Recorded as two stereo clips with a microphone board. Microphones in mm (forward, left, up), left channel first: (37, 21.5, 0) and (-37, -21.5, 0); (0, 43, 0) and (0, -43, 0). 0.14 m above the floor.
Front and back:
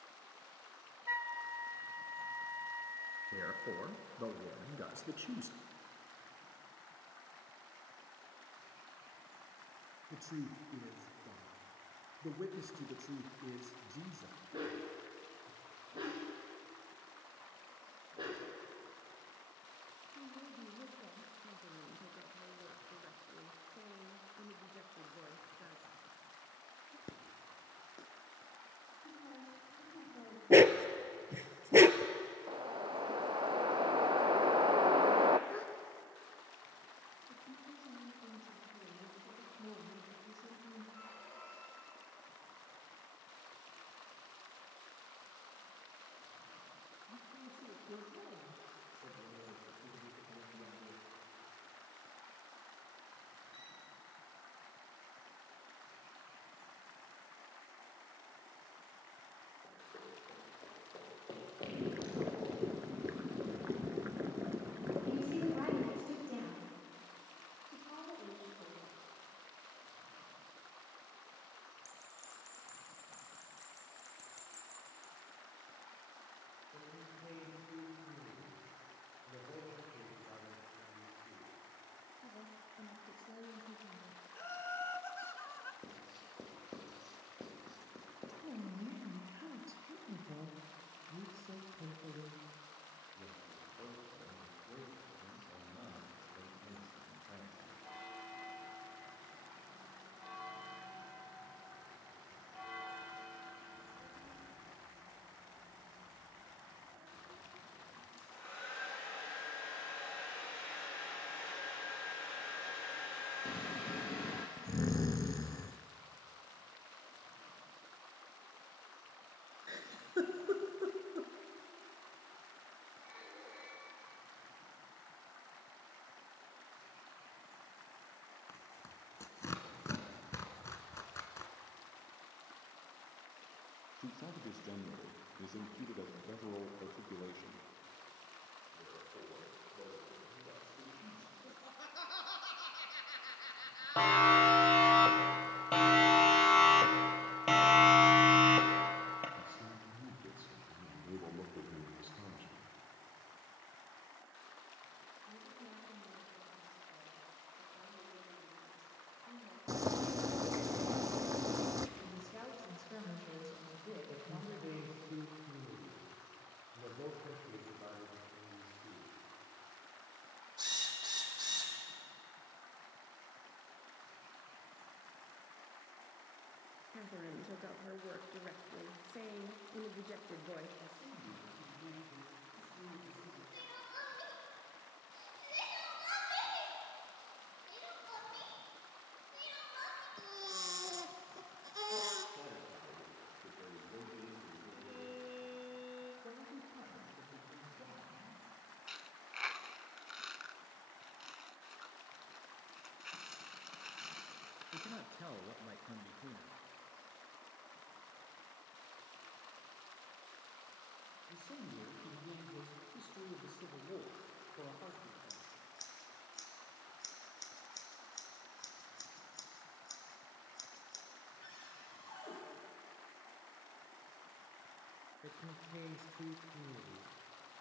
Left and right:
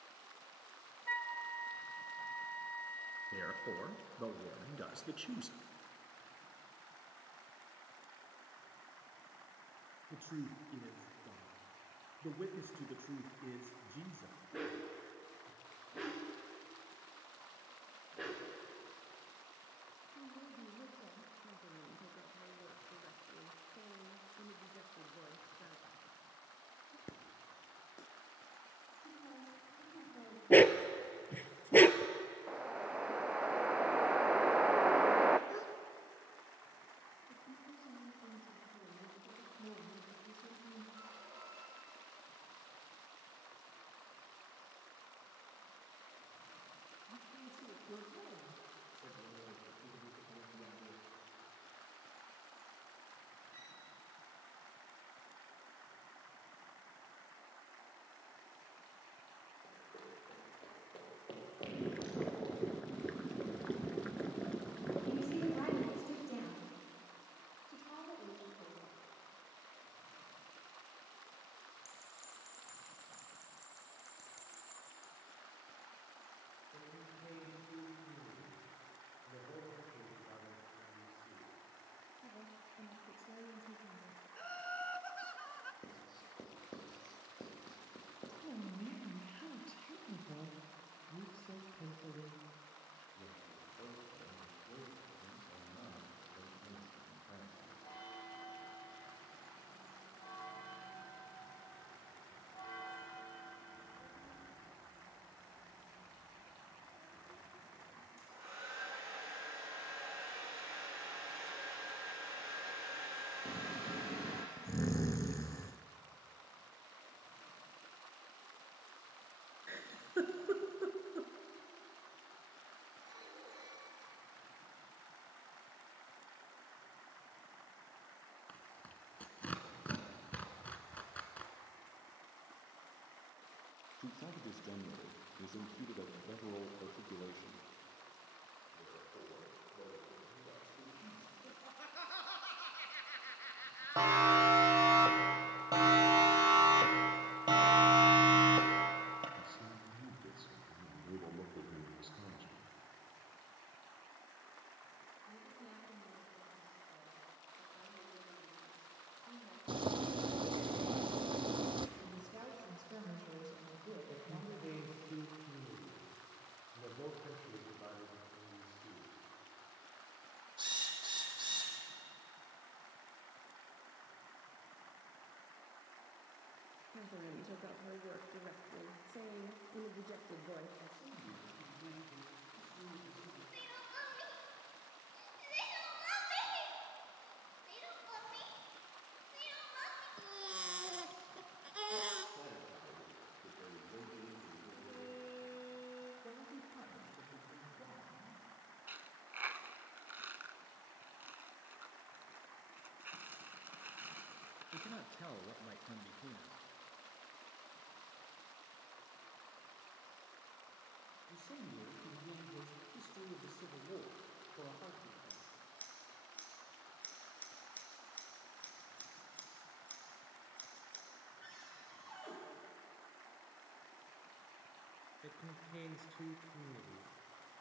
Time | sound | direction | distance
1.1 | a flute | 155° left | 0.8 m
3.3 | a man speaking | 165° right | 1.6 m
10.1 | a man speaking | 140° right | 1.9 m
14.5 | a dog barking | 175° left | 6.5 m
20.1 | a woman speaking | 110° left | 3 m
21.4 | a woman speaking | 135° left | 1.6 m
27.1 | an explosion | 45° left | 1.0 m
29.0 | a woman speaking | 40° left | 7 m
30.5 | a dog barking | 155° left | 0.9 m
32.5 | a whoosh | 170° right | 1.1 m
35.5 | a gasp | 90° left | 1.8 m
37.3 | a woman speaking | 75° left | 5.5 m
40.9 | a squeak | 35° right | 5 m
47.1 | a man speaking | straight behind | 7 m
53.5 | a violin | 30° left | 5 m
59.6 | running footsteps | 90° left | 6.5 m
61.6 | boiling | 165° left | 1.2 m
65.0 | a woman speaking | 145° left | 9.5 m
67.7 | a woman speaking | 45° left | 7.5 m
71.8 | a bell | 5° right | 3 m
76.7 | a man speaking | 80° left | 6 m
82.2 | a woman speaking | 35° left | 2.5 m
84.4 | laughter | 35° left | 1.2 m
85.8 | writing | 125° left | 3.5 m
88.4 | a woman speaking | 165° left | 3 m
93.2 | a man speaking | 125° left | 7 m
97.5 | a bell | 125° left | 7.5 m
103.7 | a child speaking | 165° right | 5.5 m
108.2 | a hair dryer | 35° right | 7.5 m
113.5 | snoring | 55° left | 0.6 m
119.7 | a giggle | 145° right | 1.9 m
123.0 | a squeak | 80° right | 1.5 m
128.5 | tearing paper | 30° left | 1.5 m
134.0 | a man speaking | 60° left | 2.5 m
138.7 | a man speaking | 110° left | 8.5 m
141.4 | laughter | 35° left | 1.8 m
144.0 | a siren | 35° right | 4.5 m
149.4 | a man speaking | 80° right | 4 m
155.3 | a woman speaking | 165° left | 7.5 m
159.7 | boiling | 100° right | 1.2 m
162.0 | a woman speaking | 55° right | 6.5 m
164.1 | a man speaking | 175° right | 6 m
170.6 | a drill | 115° right | 4 m
176.9 | a woman speaking | 70° right | 2 m
180.8 | a man speaking | 15° left | 9.5 m
183.5 | crying | 10° left | 3.5 m
190.2 | a baby crying | 160° right | 1.4 m
192.3 | a man speaking | 145° left | 5 m
194.7 | a violin | 140° left | 2.5 m
196.2 | a man speaking | 175° right | 7 m
198.9 | a dropped coin | 75° right | 0.7 m
204.7 | a man speaking | 155° left | 1.4 m
211.3 | a man speaking | 55° left | 3.5 m
215.3 | scissors | 25° left | 2 m
221.4 | a cupboard door | 15° left | 9 m
225.2 | a man speaking | 175° left | 1.8 m